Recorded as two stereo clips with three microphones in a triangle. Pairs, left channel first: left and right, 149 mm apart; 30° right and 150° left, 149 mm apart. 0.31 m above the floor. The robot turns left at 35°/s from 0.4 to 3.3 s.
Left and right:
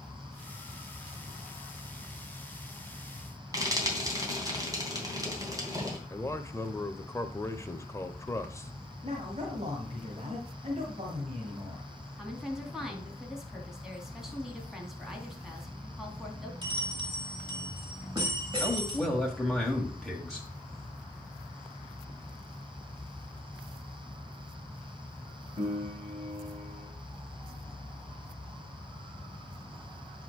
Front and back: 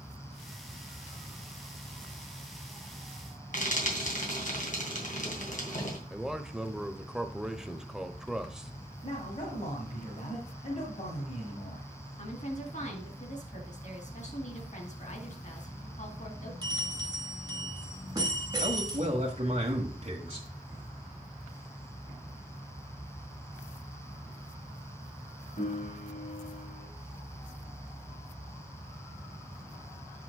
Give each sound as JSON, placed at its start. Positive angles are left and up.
{"t": 3.5, "sound": "frying", "azimuth_deg": -30, "distance_m": 3.0}
{"t": 6.1, "sound": "a man speaking", "azimuth_deg": 70, "distance_m": 0.9}
{"t": 9.0, "sound": "a man speaking", "azimuth_deg": -60, "distance_m": 2.0}
{"t": 12.2, "sound": "a woman speaking", "azimuth_deg": -5, "distance_m": 2.5}
{"t": 16.6, "sound": "a bell", "azimuth_deg": -150, "distance_m": 2.5}
{"t": 18.6, "sound": "a man speaking", "azimuth_deg": -175, "distance_m": 1.7}
{"t": 25.6, "sound": "a piano", "azimuth_deg": -40, "distance_m": 5.0}